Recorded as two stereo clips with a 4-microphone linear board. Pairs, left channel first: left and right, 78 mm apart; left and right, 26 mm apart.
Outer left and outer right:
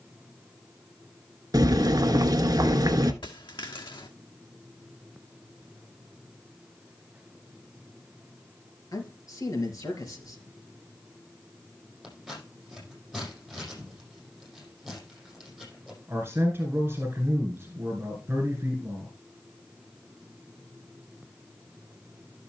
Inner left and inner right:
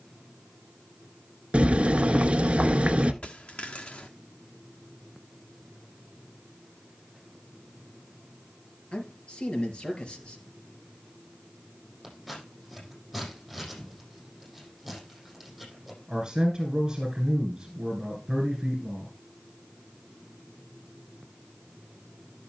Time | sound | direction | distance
1.5 | boiling | 55° right (ahead or behind) | 1.0 m
3.2 | a dropped coin | 70° left (ahead or behind) | 1.5 m
8.9 | a man speaking | 50° left (ahead or behind) | 4 m
12.0 | scissors | centre (ahead or behind) | 7 m
16.1 | a man speaking | 30° right (ahead or behind) | 2.5 m